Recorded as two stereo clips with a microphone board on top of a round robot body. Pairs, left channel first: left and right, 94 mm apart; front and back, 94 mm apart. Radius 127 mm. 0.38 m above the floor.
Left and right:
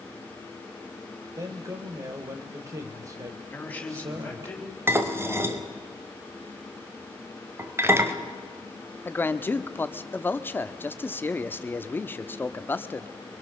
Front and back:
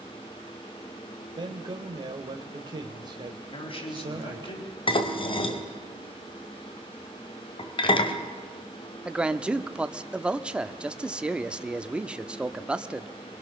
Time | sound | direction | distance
1.4 | a man speaking | 145° right | 2 m
3.5 | a man speaking | 20° left | 4 m
4.9 | dishes clattering | 25° right | 1.6 m
9.1 | a man speaking | 115° left | 1.0 m